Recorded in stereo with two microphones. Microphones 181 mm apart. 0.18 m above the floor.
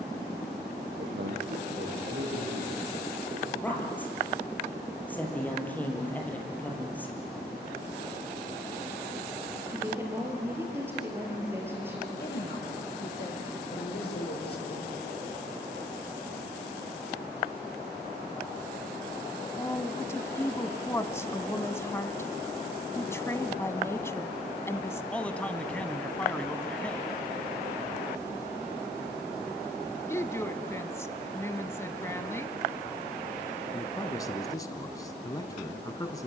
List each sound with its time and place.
1.0 s a man speaking: 75° right (ahead or behind), 6.5 m; by 3.4 s 80° right, 10 m
3.5 s a woman speaking: 10° left (ahead or behind), 5 m
9.7 s a woman speaking: 15° right (ahead or behind), 4.5 m
12.2 s a woman speaking: 65° left (ahead or behind), 8 m
13.7 s a man speaking: 65° left (ahead or behind), 6.5 m
19.6 s a woman speaking: 15° left (ahead or behind), 1.1 m
25.1 s a man speaking: 5° left (ahead or behind), 1.2 m
30.1 s a woman speaking: 15° left (ahead or behind), 1.1 m
33.7 s a man speaking: 20° left (ahead or behind), 1.2 m